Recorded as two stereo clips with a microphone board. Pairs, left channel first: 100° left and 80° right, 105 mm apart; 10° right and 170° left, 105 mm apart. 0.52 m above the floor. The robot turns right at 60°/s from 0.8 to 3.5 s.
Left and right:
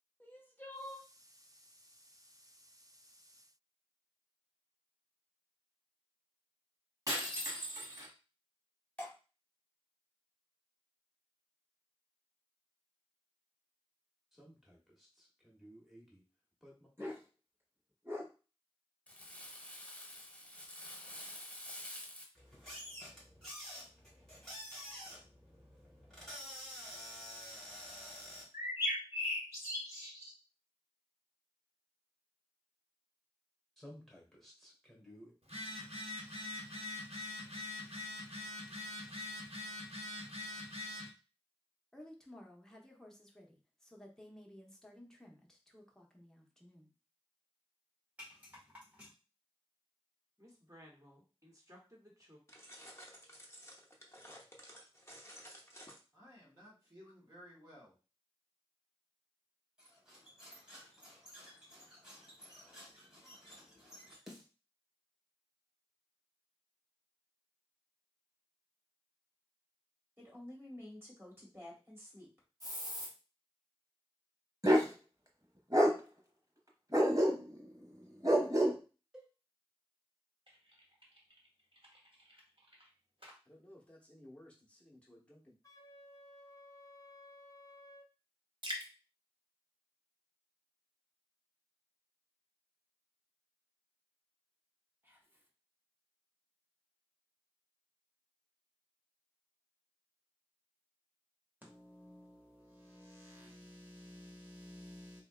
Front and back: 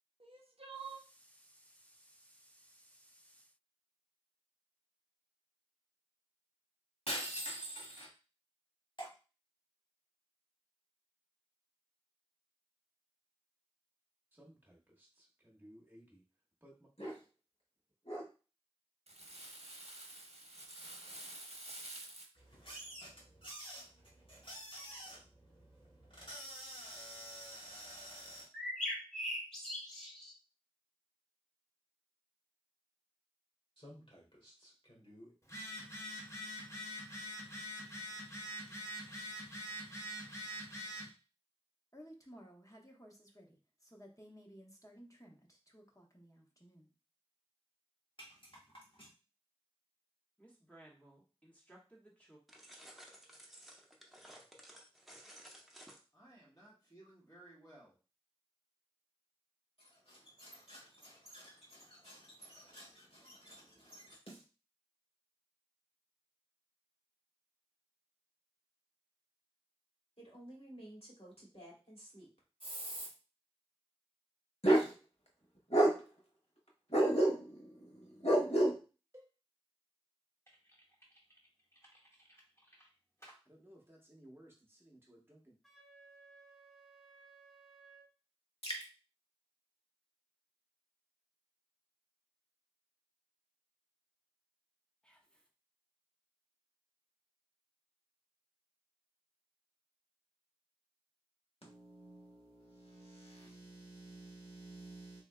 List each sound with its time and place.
0.2 s crying: 170° left, 0.6 m; by 1.1 s 175° right, 0.6 m
7.1 s breaking glass: 20° right, 1.5 m
9.0 s dripping: 25° left, 1.4 m
14.3 s a man speaking: 165° right, 1.2 m
17.0 s a dog barking: 10° right, 1.8 m
19.1 s crumpling: 175° left, 0.7 m
22.4 s a squeak: 15° left, 2 m
28.5 s a bird: 90° right, 1.2 m
33.8 s a man speaking: 15° left, 1.5 m
35.4 s a phone buzzing: 75° right, 0.9 m
41.9 s a woman speaking: 20° left, 0.8 m
48.2 s a rattle: 5° right, 1.5 m
50.4 s a woman speaking: 80° right, 1.2 m
52.5 s keys jangling: 80° left, 0.7 m
56.1 s a man speaking: 50° right, 1.8 m
59.8 s cutlery clinking: 5° left, 1.8 m
64.3 s a snare drum: 10° left, 1.8 m
70.2 s a woman speaking: 10° right, 2 m
72.6 s a hiss: 20° right, 2.5 m
74.6 s a dog barking: 20° right, 0.8 m
79.1 s a cowbell: 155° right, 1.0 m
80.5 s typing on a keyboard: 70° right, 1.0 m
83.5 s a man speaking: 155° left, 0.9 m
85.6 s a flute: 75° left, 0.7 m
88.6 s dripping: 40° right, 0.8 m
95.0 s whispering: 80° right, 0.7 m
101.6 s a microwave: 10° right, 1.2 m